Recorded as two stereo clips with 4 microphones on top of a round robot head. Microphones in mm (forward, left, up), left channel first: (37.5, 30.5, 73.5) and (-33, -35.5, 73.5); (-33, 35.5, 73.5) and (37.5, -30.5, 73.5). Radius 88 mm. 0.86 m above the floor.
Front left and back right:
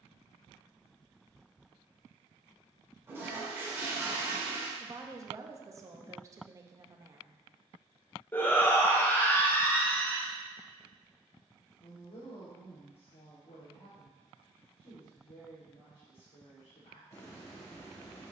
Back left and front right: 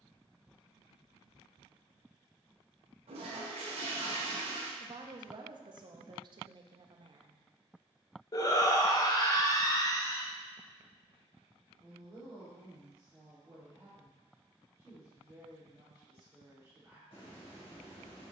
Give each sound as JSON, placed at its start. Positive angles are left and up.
{"t": 3.1, "sound": "a toilet flushing", "azimuth_deg": -65, "distance_m": 1.4}
{"t": 4.8, "sound": "a woman speaking", "azimuth_deg": -80, "distance_m": 1.0}
{"t": 8.3, "sound": "a shout", "azimuth_deg": 105, "distance_m": 0.7}
{"t": 11.8, "sound": "a woman speaking", "azimuth_deg": 25, "distance_m": 2.0}
{"t": 17.1, "sound": "a hiss", "azimuth_deg": 105, "distance_m": 2.5}